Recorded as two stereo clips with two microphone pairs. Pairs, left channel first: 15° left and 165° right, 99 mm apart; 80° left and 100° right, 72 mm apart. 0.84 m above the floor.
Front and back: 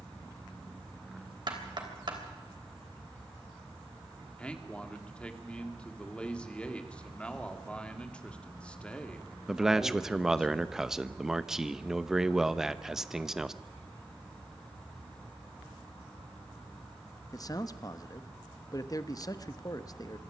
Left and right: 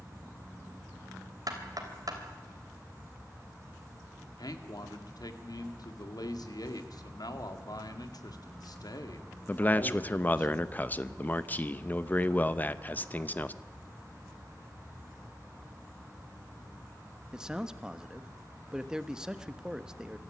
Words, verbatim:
Hank wanted to take me into the Lazy Eight, so now I'll buy an interest and stay. But Blanche, with her mother and her cousin, the Marquis, know very well that, as things now... It sounds positive, but if there be such reports, they are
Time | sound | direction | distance
1.5 | knocking | 130° right | 3 m
4.4 | a man speaking | 90° left | 2.0 m
9.5 | a man speaking | 115° left | 0.7 m
17.3 | a man speaking | 25° right | 0.9 m